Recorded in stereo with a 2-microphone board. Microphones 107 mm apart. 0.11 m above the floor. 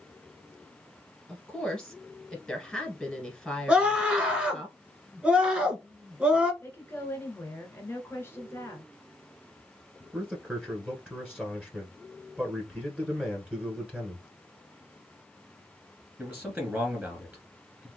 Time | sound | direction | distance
1.3 | a woman speaking | 5° left (ahead or behind) | 1.4 m
3.7 | a scream | 10° right (ahead or behind) | 1.3 m
6.6 | a woman speaking | 25° left (ahead or behind) | 1.3 m
10.1 | a man speaking | 5° right (ahead or behind) | 1.1 m
16.2 | a man speaking | 15° right (ahead or behind) | 1.7 m